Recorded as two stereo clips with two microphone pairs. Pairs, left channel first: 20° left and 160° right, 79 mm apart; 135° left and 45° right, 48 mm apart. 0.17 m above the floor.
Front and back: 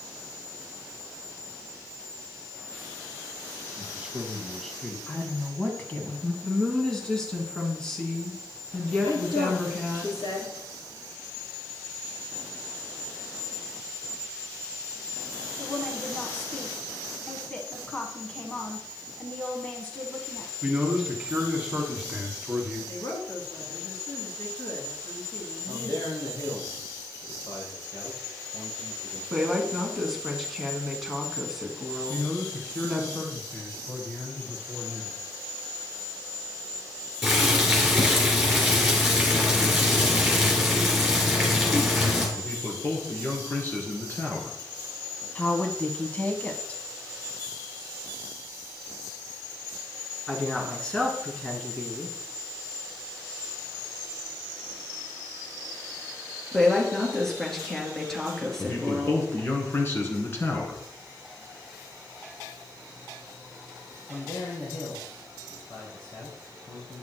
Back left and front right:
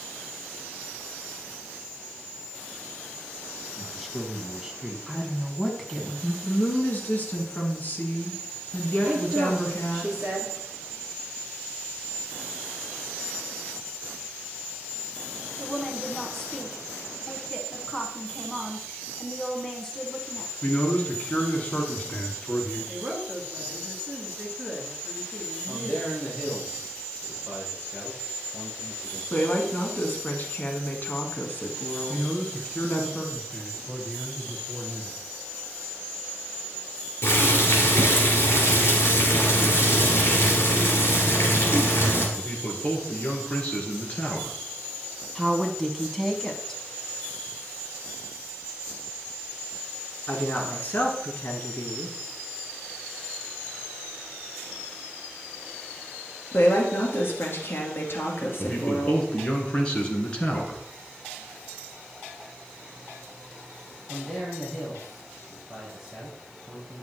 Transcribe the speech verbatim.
I don't know what to get with him. The moon is distant from the sea, and yet with Amber Hat. She said. The woman did not speak. A fit of coughing came on, and the old man stood looking at her. We noticed a curious circumstance toward the... They wrote those letters as soon as they could. From there in the hills, by the scout. They like not this French canon they talk of, said Bourreau. We noticed a curious circumstance toward the end of the forenoon. He put both the young princes in the tower. How would Dickie take it? I do not myself pretend to be. They like not this French canon they talk of, said Bourreau. He put both the young princes in the tower. From there in the hill, by the south, pointing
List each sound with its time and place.
3.8 s a man speaking: 145° right, 1.1 m; by 5.0 s 25° right, 1.1 m
5.1 s a woman speaking: 45° left, 1.6 m
6.4 s a woman speaking: 95° left, 2.0 m
9.1 s a woman speaking: 20° left, 4 m
15.6 s a woman speaking: 60° left, 1.2 m
20.6 s a man speaking: 125° left, 1.8 m
22.9 s a woman speaking: 20° left, 2.5 m
25.7 s a man speaking: 40° left, 5 m
29.3 s a woman speaking: 110° left, 1.6 m
32.1 s a man speaking: 45° left, 1.3 m
37.2 s boiling: 110° left, 3 m
42.4 s a man speaking: 70° left, 2.5 m
45.4 s a woman speaking: 50° left, 1.1 m
50.3 s a man speaking: 90° left, 2.5 m
56.5 s a woman speaking: 100° left, 2.5 m
58.6 s a man speaking: 70° left, 2.5 m
64.1 s a man speaking: 40° left, 2 m